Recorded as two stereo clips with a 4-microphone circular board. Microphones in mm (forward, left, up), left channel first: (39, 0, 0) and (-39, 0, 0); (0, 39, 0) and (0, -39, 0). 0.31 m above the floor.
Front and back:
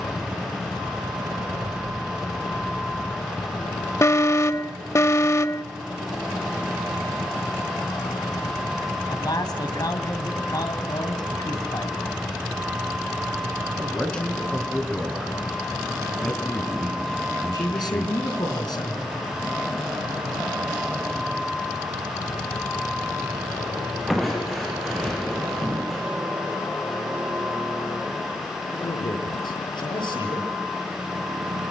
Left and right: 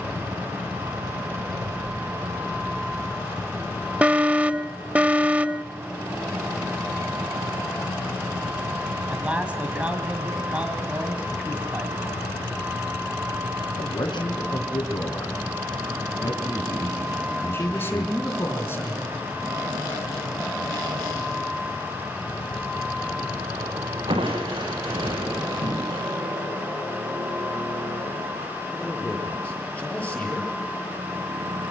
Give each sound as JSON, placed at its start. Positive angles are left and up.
{"t": 1.6, "sound": "a child speaking", "azimuth_deg": -135, "distance_m": 7.0}
{"t": 4.0, "sound": "an alarm", "azimuth_deg": -25, "distance_m": 0.7}
{"t": 9.1, "sound": "a man speaking", "azimuth_deg": -20, "distance_m": 2.5}
{"t": 13.8, "sound": "a man speaking", "azimuth_deg": 80, "distance_m": 4.5}
{"t": 16.2, "sound": "a man speaking", "azimuth_deg": 80, "distance_m": 2.0}
{"t": 17.5, "sound": "a man speaking", "azimuth_deg": 30, "distance_m": 4.0}
{"t": 24.1, "sound": "crushing", "azimuth_deg": -90, "distance_m": 7.0}
{"t": 28.8, "sound": "a man speaking", "azimuth_deg": 20, "distance_m": 7.5}